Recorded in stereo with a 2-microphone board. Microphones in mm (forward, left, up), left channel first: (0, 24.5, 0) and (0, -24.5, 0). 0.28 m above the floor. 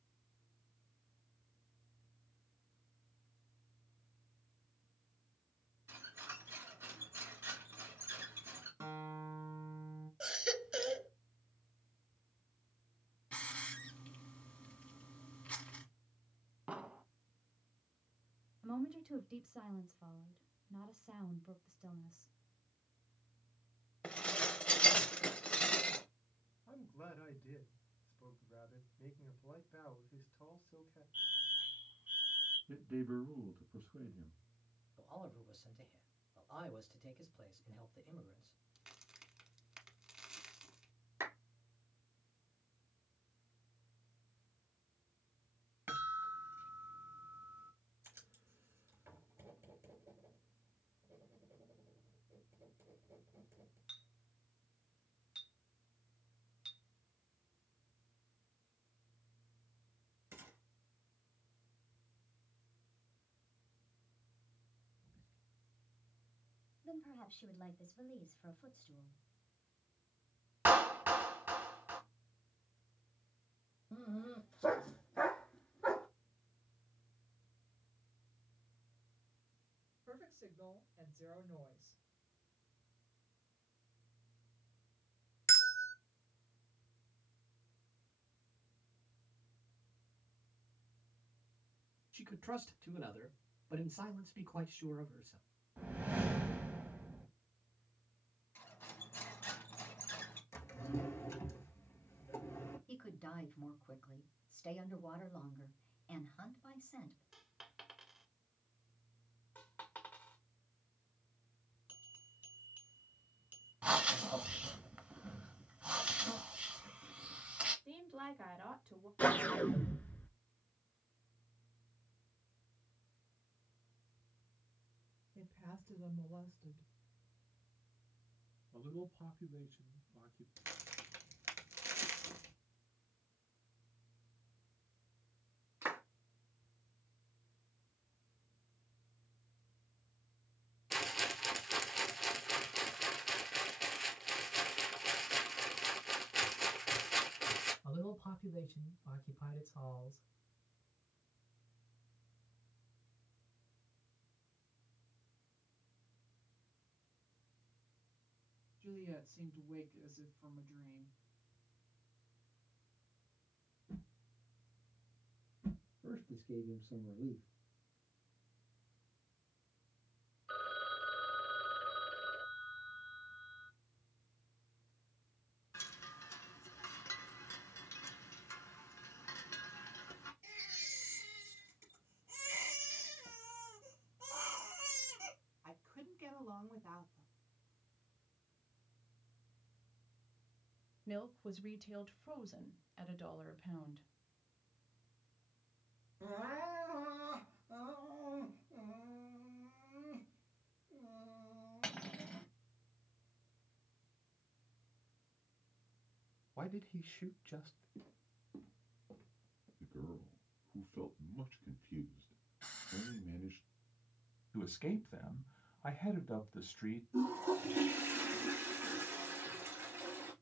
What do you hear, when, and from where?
5.9 s a squeak: 70° right (ahead or behind), 2.5 m
8.8 s a guitar: 70° right (ahead or behind), 1.0 m
10.2 s a baby crying: 25° right (ahead or behind), 0.8 m
13.3 s a hiss: 30° left (ahead or behind), 1.1 m
16.7 s an explosion: 25° right (ahead or behind), 0.7 m
18.6 s a woman speaking: 20° right (ahead or behind), 1.0 m
24.0 s dishes clattering: 25° left (ahead or behind), 0.8 m
26.7 s a man speaking: 45° left (ahead or behind), 1.9 m
31.1 s a fire alarm: 40° right (ahead or behind), 2.5 m
32.7 s a man speaking: 45° right (ahead or behind), 1.6 m
35.0 s a man speaking: 5° right (ahead or behind), 1.2 m
38.8 s a crack: 10° right (ahead or behind), 1.0 m
41.2 s a clap: 75° right (ahead or behind), 4 m
45.9 s a chime: 55° right (ahead or behind), 2.5 m
48.0 s writing: 75° right (ahead or behind), 4 m
53.9 s a clink: 15° right (ahead or behind), 1.0 m
60.3 s a gunshot: 65° right (ahead or behind), 2.5 m
65.0 s whispering: 65° right (ahead or behind), 3.5 m
66.8 s a woman speaking: 35° left (ahead or behind), 1.6 m
70.7 s a clap: 50° right (ahead or behind), 2 m
73.9 s a dog barking: 25° left (ahead or behind), 0.9 m
80.1 s a woman speaking: 70° right (ahead or behind), 4 m
85.5 s a bell: 75° left (ahead or behind), 0.7 m
92.1 s a man speaking: 55° right (ahead or behind), 2.5 m
95.8 s a whoosh: 45° right (ahead or behind), 1.4 m
98.5 s cutlery clinking: 50° left (ahead or behind), 1.0 m
100.5 s a drawer: 75° left (ahead or behind), 1.3 m
102.9 s a woman speaking: 30° left (ahead or behind), 1.6 m
107.3 s a dropped coin: 5° right (ahead or behind), 1.1 m
109.5 s a dropped coin: 45° left (ahead or behind), 1.4 m
111.9 s a bell: 45° right (ahead or behind), 2.5 m
113.8 s breathing: 30° right (ahead or behind), 1.3 m
117.8 s a woman speaking: 30° right (ahead or behind), 1.6 m
119.2 s a whoosh: 40° left (ahead or behind), 0.6 m
125.3 s a woman speaking: 65° right (ahead or behind), 4 m
128.7 s a man speaking: 65° right (ahead or behind), 3.5 m
130.6 s a crack: 65° right (ahead or behind), 1.1 m
135.8 s a clap: 65° right (ahead or behind), 2.5 m
140.9 s a rattle: 5° left (ahead or behind), 1.0 m
147.8 s a man speaking: 55° left (ahead or behind), 2 m
158.8 s a woman speaking: 65° right (ahead or behind), 2.5 m
163.9 s a whoosh: 70° right (ahead or behind), 3.5 m
166.0 s a man speaking: 70° right (ahead or behind), 3.5 m
170.5 s a phone ringing: 5° left (ahead or behind), 1.0 m
175.7 s a chime: 85° left, 0.6 m
180.4 s a baby crying: 75° right (ahead or behind), 3.5 m
185.6 s a woman speaking: 55° right (ahead or behind), 2.5 m
191.1 s a woman speaking: centre (ahead or behind), 1.0 m
196.2 s crying: 75° right (ahead or behind), 2.5 m
201.8 s cutlery clinking: 20° left (ahead or behind), 0.9 m
206.6 s a man speaking: 40° left (ahead or behind), 1.1 m
207.9 s footsteps: 85° right, 3 m; by 209.7 s 70° right (ahead or behind), 2.5 m
209.8 s a man speaking: 60° right (ahead or behind), 3.5 m
212.6 s a hiss: 35° left (ahead or behind), 1.4 m
214.5 s a man speaking: 40° left (ahead or behind), 1.2 m
217.1 s a toilet flushing: 75° right (ahead or behind), 3.5 m